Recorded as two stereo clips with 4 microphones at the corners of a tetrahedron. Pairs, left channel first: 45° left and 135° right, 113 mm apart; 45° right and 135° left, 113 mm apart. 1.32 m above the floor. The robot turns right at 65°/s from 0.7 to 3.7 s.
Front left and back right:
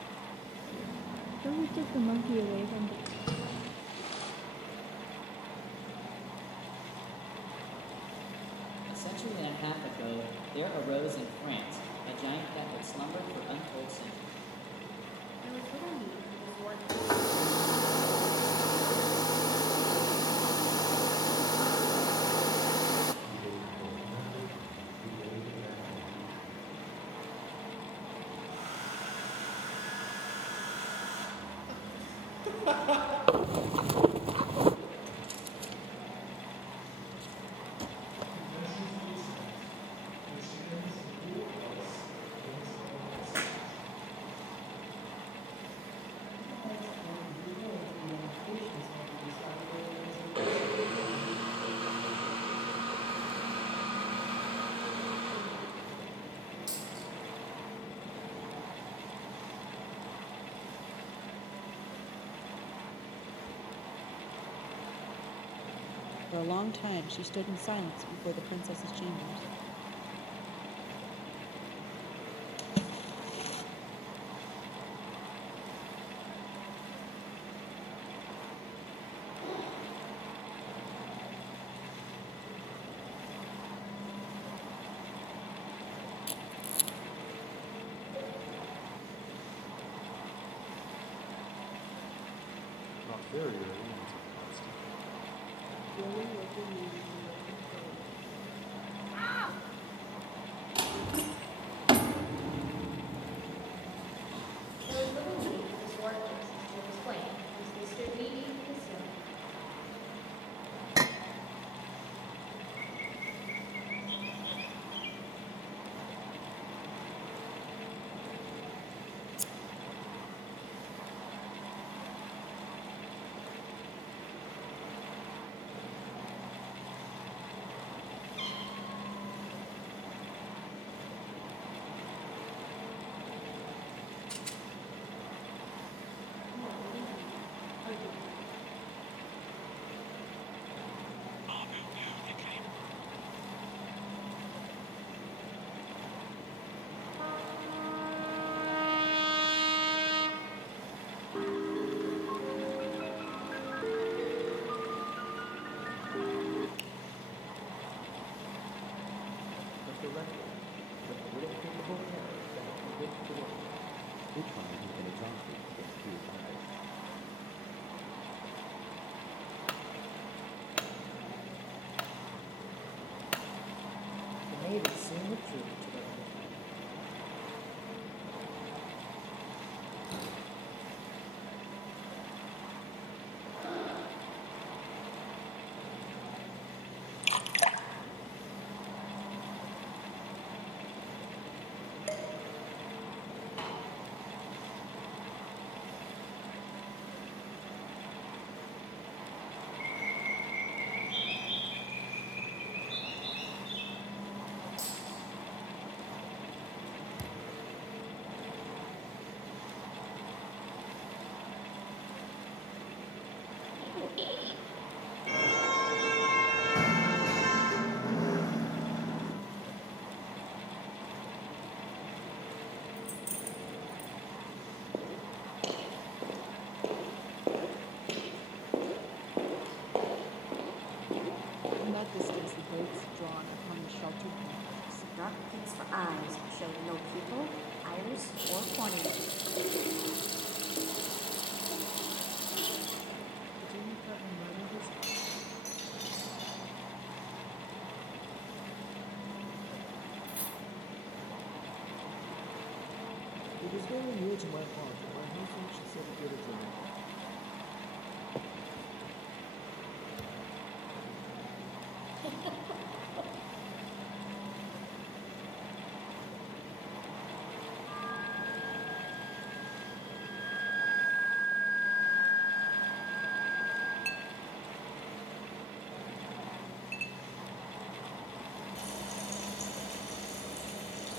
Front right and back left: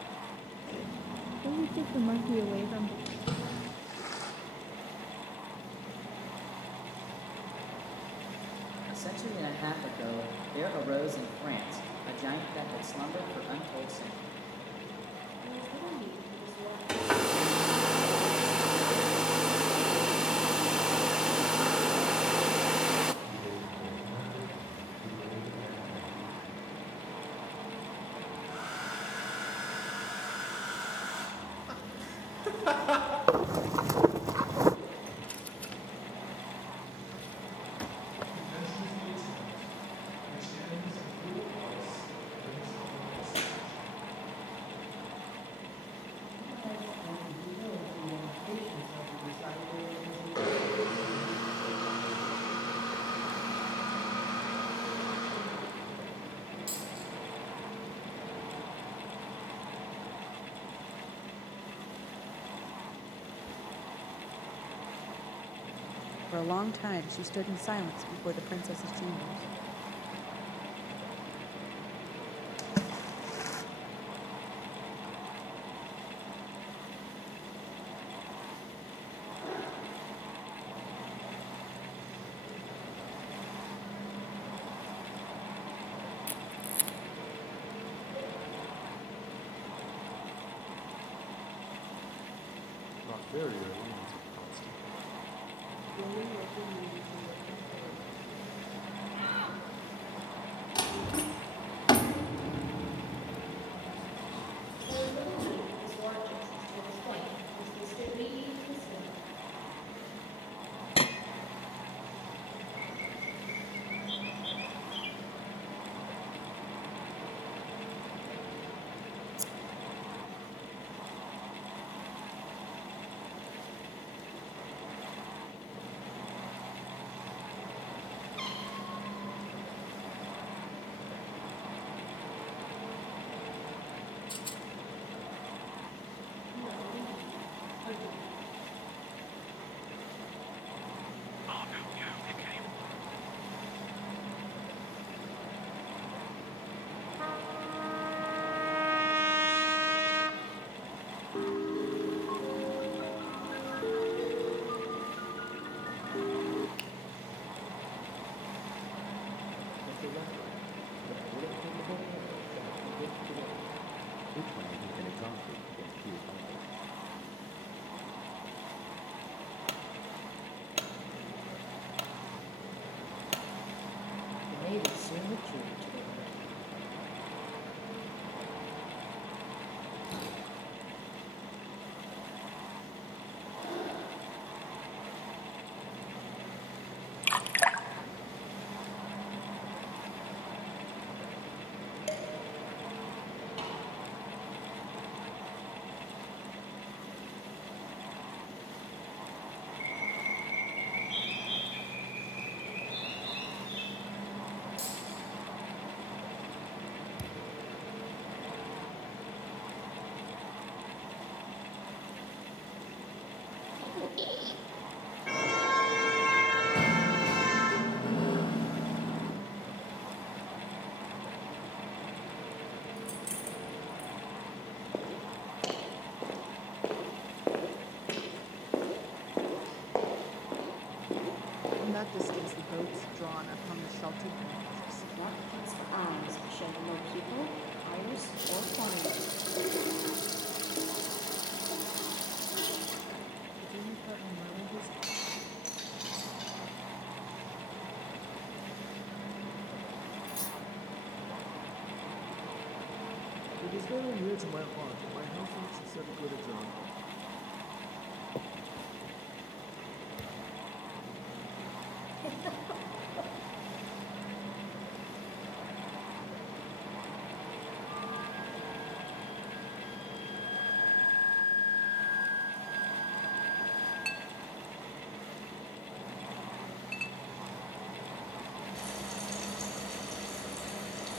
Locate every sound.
1.4 s a woman speaking: 145° left, 0.6 m; by 3.0 s 115° right, 0.6 m
3.1 s a splash: 25° right, 3 m; by 4.3 s 20° left, 3 m
8.9 s a man speaking: 75° left, 2.5 m
15.4 s a woman speaking: 120° left, 3.5 m
16.9 s a hair dryer: 55° left, 1.1 m
23.2 s a man speaking: 175° left, 6.5 m
28.5 s a hair dryer: 140° right, 6 m
31.4 s laughter: 135° right, 4 m
33.3 s breathing: 165° right, 0.6 m
35.1 s a drawer: 120° right, 1.2 m
38.3 s a man speaking: 140° right, 9.5 m
43.1 s a crack: 65° right, 2.0 m
46.4 s a man speaking: 30° left, 6 m
50.4 s a blender: 100° right, 5 m
56.7 s a dropped coin: 170° left, 4 m
63.5 s knocking: 80° left, 0.7 m
66.3 s a woman speaking: 20° left, 0.8 m
72.6 s a splash: 20° left, 0.9 m
79.4 s breathing: 25° left, 1.3 m
86.3 s a camera shutter: 25° left, 0.7 m
88.2 s a cowbell: 150° left, 9 m
93.0 s a man speaking: straight ahead, 1.8 m
95.9 s a woman speaking: 115° left, 1.7 m
99.1 s a shout: 125° left, 1.8 m
100.8 s a door slam: 95° right, 2.5 m
104.9 s a woman speaking: 40° right, 8 m
108.0 s knocking: 75° right, 0.8 m
112.8 s a bird: 25° right, 1.1 m
119.4 s scissors: 130° left, 0.6 m
128.4 s a cat meowing: 40° left, 3.5 m
134.3 s a rattle: 35° right, 0.9 m
136.5 s a woman speaking: 10° right, 9.5 m
141.5 s whispering: 150° right, 0.5 m
147.2 s a trumpet: 160° right, 1.7 m
151.3 s a piano: 45° right, 0.8 m
156.8 s a finger snap: 125° right, 1.2 m
159.9 s a man speaking: 155° left, 1.9 m
164.3 s a man speaking: 115° right, 1.1 m
169.7 s a clunk: 125° left, 1.3 m
174.5 s a man speaking: 25° right, 2 m
180.0 s tearing paper: 5° right, 6.5 m
183.6 s breathing: 60° right, 9.5 m
187.2 s dripping: 30° left, 0.8 m
192.1 s dishes clattering: 25° right, 3.5 m
193.6 s a snare drum: 120° left, 6.5 m
199.8 s a bird: 55° right, 6 m
201.7 s a bird: 25° left, 5.5 m
204.8 s a dropped coin: 160° left, 7.5 m
207.2 s a thud: 85° right, 1.8 m
213.8 s a squeak: 160° left, 1.0 m
215.3 s a car horn: 140° right, 9 m
216.8 s knocking: 10° right, 0.8 m
223.0 s keys jangling: 40° left, 2 m
224.9 s footsteps: 140° right, 3 m; by 232.8 s 100° right, 6 m
231.8 s a woman speaking: 165° right, 0.7 m
235.2 s a woman speaking: 65° right, 3 m
238.4 s a running tap: 5° left, 1.6 m
243.6 s a woman speaking: straight behind, 1.4 m
245.0 s breaking glass: 50° left, 4.5 m
250.3 s cutlery clinking: 65° right, 0.8 m
253.6 s a man speaking: 70° left, 1.3 m
258.4 s a finger snap: 40° right, 0.6 m
260.2 s a thud: 90° right, 1.7 m
262.2 s a giggle: 110° right, 1.7 m
267.9 s a flute: 110° left, 3.5 m
274.1 s a clink: 130° right, 1.1 m
278.8 s frying: 40° left, 5 m